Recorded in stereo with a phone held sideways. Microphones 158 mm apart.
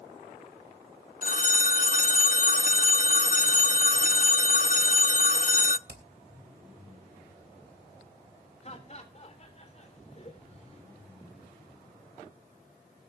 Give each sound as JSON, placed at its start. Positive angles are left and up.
{"t": 1.2, "sound": "a phone ringing", "side_deg": 55, "distance_m": 0.6}
{"t": 5.9, "sound": "hammering", "side_deg": -75, "distance_m": 3.0}
{"t": 8.6, "sound": "laughter", "side_deg": 40, "distance_m": 3.5}